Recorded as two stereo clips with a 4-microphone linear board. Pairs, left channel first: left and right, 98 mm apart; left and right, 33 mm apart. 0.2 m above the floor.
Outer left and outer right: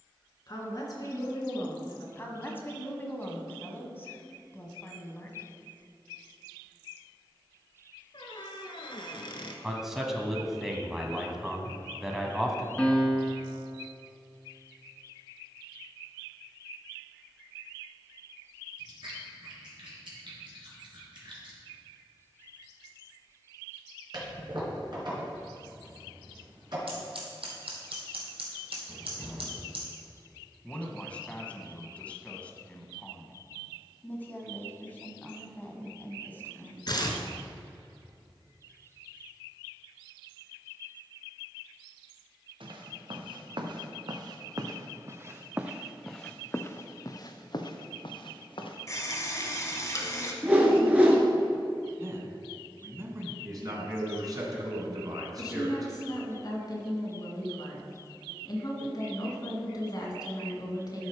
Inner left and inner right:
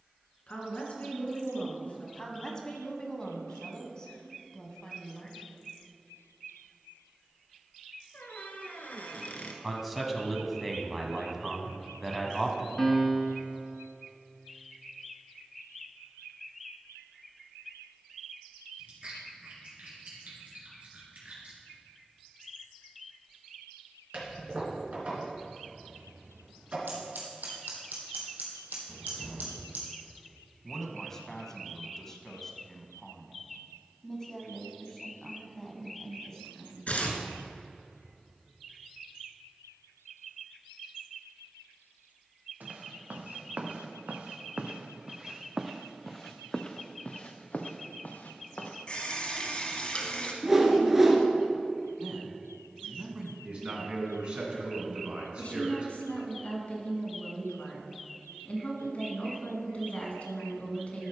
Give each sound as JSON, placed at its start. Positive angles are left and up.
{"t": 0.5, "sound": "a woman speaking", "side_deg": 40, "distance_m": 2.5}
{"t": 2.1, "sound": "a woman speaking", "side_deg": 25, "distance_m": 1.3}
{"t": 8.1, "sound": "a squeak", "side_deg": 65, "distance_m": 1.0}
{"t": 9.6, "sound": "a man speaking", "side_deg": -5, "distance_m": 1.1}
{"t": 12.8, "sound": "a piano", "side_deg": 15, "distance_m": 1.0}
{"t": 18.8, "sound": "chewing", "side_deg": -60, "distance_m": 3.5}
{"t": 24.1, "sound": "a toilet flushing", "side_deg": -55, "distance_m": 3.0}
{"t": 26.9, "sound": "scissors", "side_deg": -80, "distance_m": 2.0}
{"t": 28.9, "sound": "a cupboard door", "side_deg": 0, "distance_m": 1.2}
{"t": 30.6, "sound": "a man speaking", "side_deg": 15, "distance_m": 1.1}
{"t": 34.0, "sound": "a woman speaking", "side_deg": 20, "distance_m": 1.4}
{"t": 36.9, "sound": "tearing paper", "side_deg": 50, "distance_m": 1.1}
{"t": 42.6, "sound": "footsteps", "side_deg": -65, "distance_m": 2.0}
{"t": 48.9, "sound": "a running tap", "side_deg": 35, "distance_m": 1.1}
{"t": 50.4, "sound": "a whoosh", "side_deg": -15, "distance_m": 1.3}
{"t": 52.0, "sound": "a man speaking", "side_deg": -30, "distance_m": 1.4}
{"t": 53.4, "sound": "a man speaking", "side_deg": -45, "distance_m": 2.5}
{"t": 55.4, "sound": "a woman speaking", "side_deg": 45, "distance_m": 1.9}